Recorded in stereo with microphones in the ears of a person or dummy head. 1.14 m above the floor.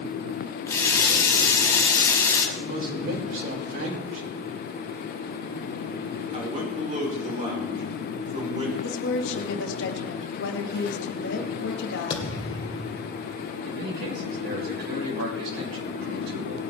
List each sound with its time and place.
0.7 s a running tap: 20° left (ahead or behind), 1.5 m
2.6 s a man speaking: 55° right (ahead or behind), 5.5 m
6.3 s a man speaking: 35° right (ahead or behind), 4 m
8.8 s a woman speaking: 65° left (ahead or behind), 2 m
12.1 s a thud: 25° left (ahead or behind), 1.6 m
13.6 s a man speaking: 60° right (ahead or behind), 5 m